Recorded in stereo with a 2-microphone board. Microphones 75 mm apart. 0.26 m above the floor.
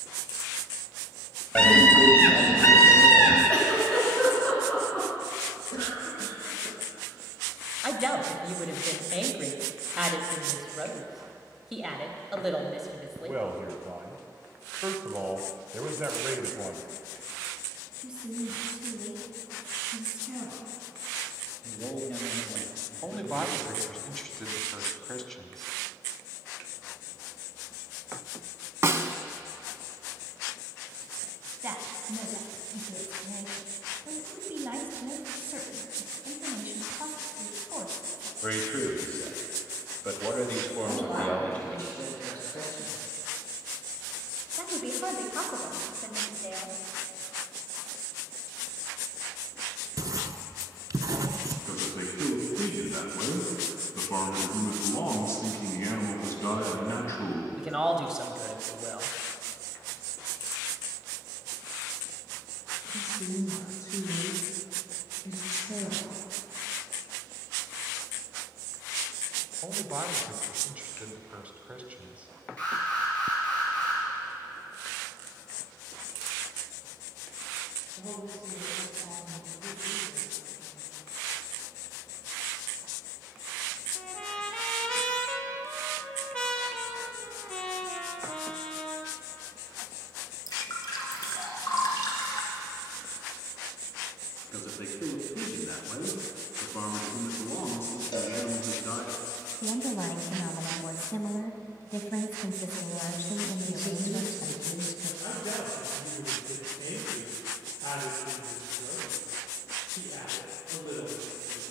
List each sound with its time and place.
1.6 s a scream: 20° left (ahead or behind), 1.6 m; by 3.4 s 40° left (ahead or behind), 2.5 m
3.5 s a giggle: 20° left (ahead or behind), 3.5 m
5.7 s a cough: 75° left (ahead or behind), 5.5 m
7.8 s a woman speaking: 5° right (ahead or behind), 0.9 m
13.2 s a man speaking: 20° right (ahead or behind), 1.1 m
18.0 s a woman speaking: 10° right (ahead or behind), 2 m
21.6 s a man speaking: 25° left (ahead or behind), 1.4 m
23.0 s a man speaking: 5° left (ahead or behind), 1.1 m
28.8 s a snare drum: 40° right (ahead or behind), 0.6 m
31.6 s a woman speaking: 25° right (ahead or behind), 1.3 m
38.4 s a man speaking: 20° left (ahead or behind), 1.4 m
40.9 s a man speaking: 35° left (ahead or behind), 5.5 m
44.6 s a woman speaking: centre (ahead or behind), 1.5 m
50.0 s writing: 55° right (ahead or behind), 0.6 m
51.6 s a man speaking: 40° left (ahead or behind), 2 m
57.6 s a man speaking: 10° right (ahead or behind), 1.1 m
62.9 s a woman speaking: 45° left (ahead or behind), 3.5 m
69.6 s a man speaking: 20° right (ahead or behind), 1.1 m
72.6 s an alarm: 15° left (ahead or behind), 4 m
78.0 s a woman speaking: 70° left (ahead or behind), 4.5 m
84.0 s a trumpet: 15° left (ahead or behind), 1.0 m
90.5 s dripping: 65° left (ahead or behind), 2.5 m
94.5 s a man speaking: 35° left (ahead or behind), 2 m
98.1 s a cowbell: 75° left (ahead or behind), 2.5 m
99.6 s a woman speaking: 35° left (ahead or behind), 1.3 m
103.6 s a man speaking: 50° left (ahead or behind), 1.7 m
105.2 s a woman speaking: 70° left (ahead or behind), 3.5 m